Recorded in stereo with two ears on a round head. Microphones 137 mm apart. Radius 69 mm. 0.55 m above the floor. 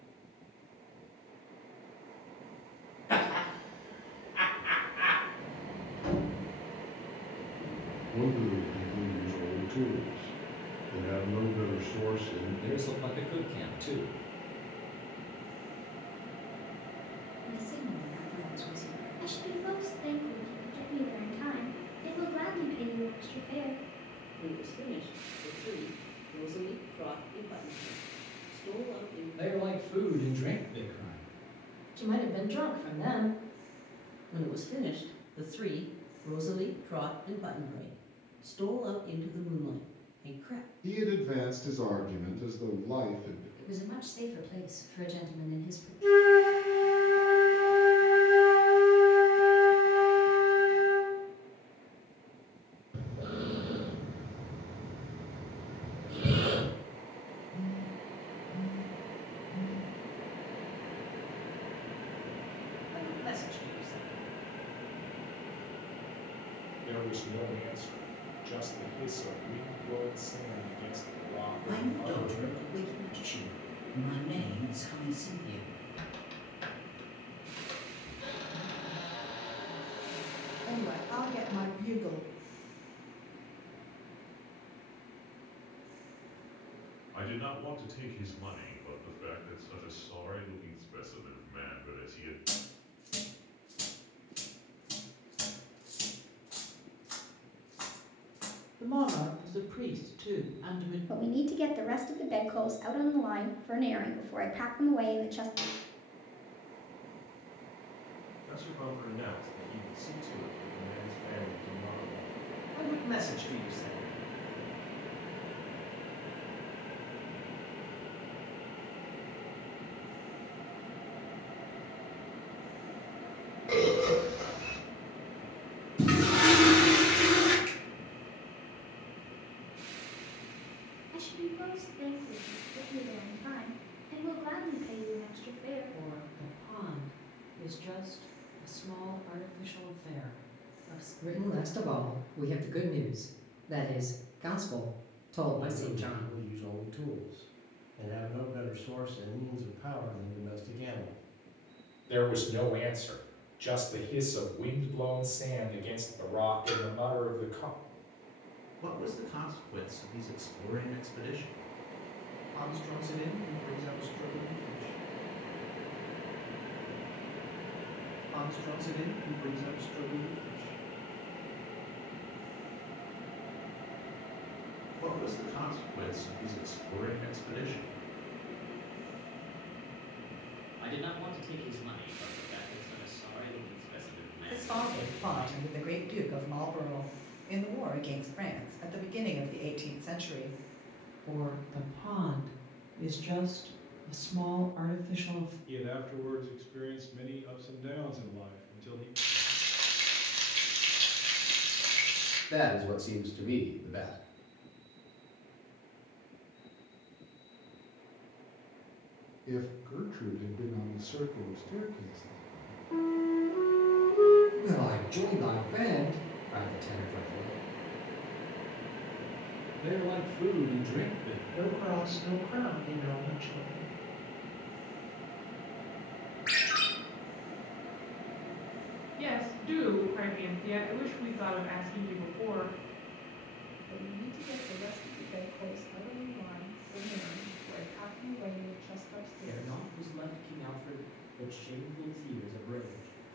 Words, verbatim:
Locally, people use old tools that have no better source than Makes look like a good camp, too. I see. That balance was here. I should be most thankful if you could get me there in time. It will gladly pay you extra fare. When it was finished, the tree, Rosalie, Frothy, and Buttoncup stole out into the They like garden. food and drink, Big Crime. She might have been drunk from them. When it was finished, the three, Rosalie, Trot, and Button Bright, stole out into the moonlight and crept. He had advanced his argument as though life had been. It was a much safer place for a gentleman in his position. A good message, did you say? There was no answer, just the hiss of wind-blown sand against the rock where the I'm the mother daughter of the lay. Wicked Magician. My name is Hyacinthia. Anyway, I'll get my bugle. I did not want to take his money, but the fact that such a sorry-looking specimen of manhood as he had The monarch was a priest, too, and a mag- But we need to get the rest of the bedclothes out on the line for an airing before I pack them away in the chest. Professor Bumper announced that he would see to it that the man's family did not walk. A good message, do you say? I should be most thankful if you could get me there in time. It will gladly pay you an extra fare. Or the pond is just a small artificial affair of Written last of all, we have the good news. That is, Gospel, told by Saint Locally, John. People use old tools and have no better source and means of power than a domestic animal. There was no answer, just the hiss of wind-blown sand against the rock and the mutter of the car. What was the consequence of his exploring expedition? Hans draws it in and brings out a struggling fish. Hans draws it in and brings out a struggling fish. What was the consequence of his exploring expedition? I did not want to take his money, but the fact that such a sorry-looking specimen of His manhood as he father had fought under the great Duke of Marlborough in the war against France at the beginning of the eighteenth century. Or the pond is just a small artificial affair. He had afterwards experienced many ups and downs in life until he. That is what seems to me the best. If Gertrude had been on the circular staircase that night. When I joined thy band, cried the tenor joyfully. They like food and drink, Big Crime. No cross, no crown, you know, my children. Yes, do, cried Anthea. I wish we'd thought of asking you before. But we need to get the rest of the bedclothes out on the line for an airing before I pack them away in the chest upstairs. And naught was left King Alfred but shameful tears of rage.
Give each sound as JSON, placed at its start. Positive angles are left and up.
{"t": 3.1, "sound": "laughter", "side_deg": 20, "distance_m": 0.9}
{"t": 5.4, "sound": "a sliding door", "side_deg": 50, "distance_m": 1.9}
{"t": 8.1, "sound": "a man speaking", "side_deg": -5, "distance_m": 0.7}
{"t": 12.6, "sound": "a man speaking", "side_deg": 15, "distance_m": 0.9}
{"t": 17.4, "sound": "a woman speaking", "side_deg": 15, "distance_m": 0.6}
{"t": 19.2, "sound": "a woman speaking", "side_deg": 10, "distance_m": 1.2}
{"t": 24.4, "sound": "a woman speaking", "side_deg": 15, "distance_m": 1.2}
{"t": 29.4, "sound": "a man speaking", "side_deg": 10, "distance_m": 1.5}
{"t": 32.0, "sound": "a woman speaking", "side_deg": 10, "distance_m": 1.6}
{"t": 34.3, "sound": "a woman speaking", "side_deg": -20, "distance_m": 1.3}
{"t": 40.8, "sound": "a man speaking", "side_deg": -20, "distance_m": 1.2}
{"t": 43.6, "sound": "a woman speaking", "side_deg": 65, "distance_m": 1.9}
{"t": 46.0, "sound": "a flute", "side_deg": 20, "distance_m": 1.0}
{"t": 52.9, "sound": "breathing", "side_deg": -75, "distance_m": 0.7}
{"t": 57.5, "sound": "a phone buzzing", "side_deg": 50, "distance_m": 0.6}
{"t": 62.9, "sound": "a man speaking", "side_deg": 40, "distance_m": 1.5}
{"t": 66.9, "sound": "a man speaking", "side_deg": 35, "distance_m": 0.9}
{"t": 71.7, "sound": "a man speaking", "side_deg": 40, "distance_m": 0.9}
{"t": 76.0, "sound": "a squeak", "side_deg": 35, "distance_m": 0.8}
{"t": 80.7, "sound": "a woman speaking", "side_deg": 20, "distance_m": 0.7}
{"t": 87.1, "sound": "a man speaking", "side_deg": 45, "distance_m": 1.6}
{"t": 92.5, "sound": "a dropped coin", "side_deg": 5, "distance_m": 1.4}
{"t": 98.8, "sound": "a woman speaking", "side_deg": -20, "distance_m": 0.9}
{"t": 101.1, "sound": "a woman speaking", "side_deg": 0, "distance_m": 0.8}
{"t": 105.6, "sound": "a snare drum", "side_deg": 25, "distance_m": 0.7}
{"t": 108.5, "sound": "a man speaking", "side_deg": 40, "distance_m": 1.8}
{"t": 112.7, "sound": "a man speaking", "side_deg": 20, "distance_m": 1.7}
{"t": 123.7, "sound": "a bird", "side_deg": 10, "distance_m": 1.7}
{"t": 126.0, "sound": "a toilet flushing", "side_deg": 10, "distance_m": 1.7}
{"t": 127.7, "sound": "a finger snap", "side_deg": -5, "distance_m": 0.8}
{"t": 131.1, "sound": "a woman speaking", "side_deg": -20, "distance_m": 0.8}
{"t": 135.9, "sound": "a woman speaking", "side_deg": -10, "distance_m": 1.0}
{"t": 141.2, "sound": "a man speaking", "side_deg": -20, "distance_m": 0.7}
{"t": 145.6, "sound": "a man speaking", "side_deg": -20, "distance_m": 1.0}
{"t": 152.1, "sound": "a man speaking", "side_deg": 50, "distance_m": 1.8}
{"t": 156.7, "sound": "a splash", "side_deg": -40, "distance_m": 0.9}
{"t": 158.8, "sound": "a man speaking", "side_deg": -50, "distance_m": 1.4}
{"t": 162.5, "sound": "a man speaking", "side_deg": -40, "distance_m": 1.6}
{"t": 168.3, "sound": "a man speaking", "side_deg": 25, "distance_m": 1.2}
{"t": 175.0, "sound": "a man speaking", "side_deg": 50, "distance_m": 2.0}
{"t": 180.8, "sound": "a man speaking", "side_deg": -30, "distance_m": 1.0}
{"t": 184.5, "sound": "a woman speaking", "side_deg": -10, "distance_m": 1.0}
{"t": 191.3, "sound": "a woman speaking", "side_deg": -45, "distance_m": 1.0}
{"t": 195.7, "sound": "a man speaking", "side_deg": 0, "distance_m": 1.0}
{"t": 199.2, "sound": "frying", "side_deg": -40, "distance_m": 0.7}
{"t": 202.5, "sound": "a man speaking", "side_deg": 20, "distance_m": 1.3}
{"t": 209.5, "sound": "a man speaking", "side_deg": 30, "distance_m": 0.7}
{"t": 212.9, "sound": "a flute", "side_deg": 30, "distance_m": 0.6}
{"t": 214.5, "sound": "a man speaking", "side_deg": 25, "distance_m": 1.5}
{"t": 219.8, "sound": "a man speaking", "side_deg": -30, "distance_m": 1.2}
{"t": 221.5, "sound": "a woman speaking", "side_deg": 5, "distance_m": 1.3}
{"t": 226.5, "sound": "a ringtone", "side_deg": 70, "distance_m": 1.7}
{"t": 229.2, "sound": "a woman speaking", "side_deg": -5, "distance_m": 1.0}
{"t": 233.9, "sound": "a woman speaking", "side_deg": 5, "distance_m": 1.8}
{"t": 239.5, "sound": "a man speaking", "side_deg": 25, "distance_m": 1.4}